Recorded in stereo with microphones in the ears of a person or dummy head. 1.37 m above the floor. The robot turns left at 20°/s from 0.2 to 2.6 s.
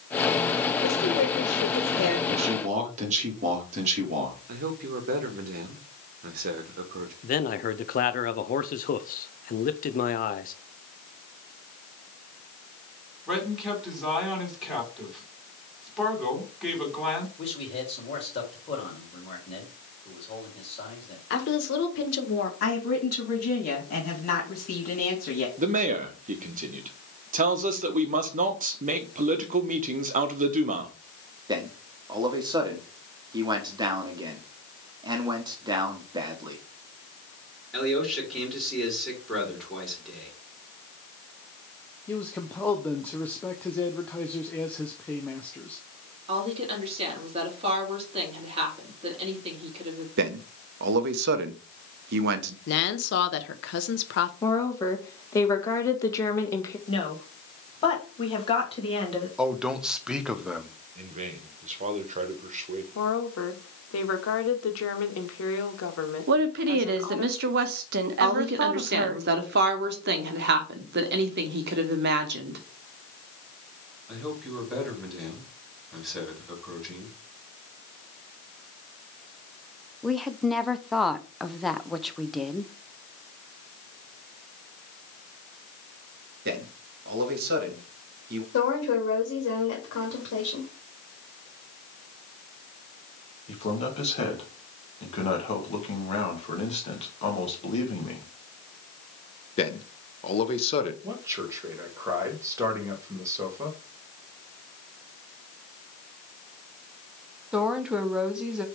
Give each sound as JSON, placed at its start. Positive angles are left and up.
{"t": 0.8, "sound": "a woman speaking", "side_deg": 70, "distance_m": 1.5}
{"t": 2.3, "sound": "a man speaking", "side_deg": -35, "distance_m": 1.9}
{"t": 4.5, "sound": "a man speaking", "side_deg": -55, "distance_m": 1.1}
{"t": 7.2, "sound": "a man speaking", "side_deg": 45, "distance_m": 0.6}
{"t": 13.3, "sound": "a man speaking", "side_deg": -5, "distance_m": 3.0}
{"t": 17.4, "sound": "a man speaking", "side_deg": 40, "distance_m": 3.0}
{"t": 21.3, "sound": "a woman speaking", "side_deg": 65, "distance_m": 1.4}
{"t": 22.6, "sound": "a woman speaking", "side_deg": 55, "distance_m": 2.5}
{"t": 25.6, "sound": "a man speaking", "side_deg": -45, "distance_m": 1.0}
{"t": 31.5, "sound": "a man speaking", "side_deg": -20, "distance_m": 1.2}
{"t": 37.7, "sound": "a man speaking", "side_deg": 0, "distance_m": 2.5}
{"t": 42.1, "sound": "a man speaking", "side_deg": 15, "distance_m": 0.6}
{"t": 46.3, "sound": "a woman speaking", "side_deg": -35, "distance_m": 2.5}
{"t": 50.2, "sound": "a man speaking", "side_deg": -65, "distance_m": 0.7}
{"t": 52.7, "sound": "a woman speaking", "side_deg": 60, "distance_m": 0.9}
{"t": 54.4, "sound": "a woman speaking", "side_deg": 15, "distance_m": 1.3}
{"t": 56.9, "sound": "a woman speaking", "side_deg": 35, "distance_m": 2.0}
{"t": 59.4, "sound": "a man speaking", "side_deg": 0, "distance_m": 0.8}
{"t": 61.0, "sound": "a man speaking", "side_deg": -40, "distance_m": 1.3}
{"t": 63.0, "sound": "a woman speaking", "side_deg": 85, "distance_m": 1.5}
{"t": 66.3, "sound": "a woman speaking", "side_deg": -60, "distance_m": 0.9}
{"t": 68.2, "sound": "a woman speaking", "side_deg": -55, "distance_m": 1.0}
{"t": 74.1, "sound": "a man speaking", "side_deg": 0, "distance_m": 3.0}
{"t": 80.0, "sound": "a woman speaking", "side_deg": 5, "distance_m": 0.6}
{"t": 86.5, "sound": "a man speaking", "side_deg": -55, "distance_m": 2.0}
{"t": 88.5, "sound": "a woman speaking", "side_deg": 65, "distance_m": 2.0}
{"t": 93.5, "sound": "a man speaking", "side_deg": 40, "distance_m": 1.5}
{"t": 99.6, "sound": "a man speaking", "side_deg": 35, "distance_m": 1.0}
{"t": 101.0, "sound": "a man speaking", "side_deg": -15, "distance_m": 1.9}
{"t": 107.5, "sound": "a woman speaking", "side_deg": -5, "distance_m": 0.6}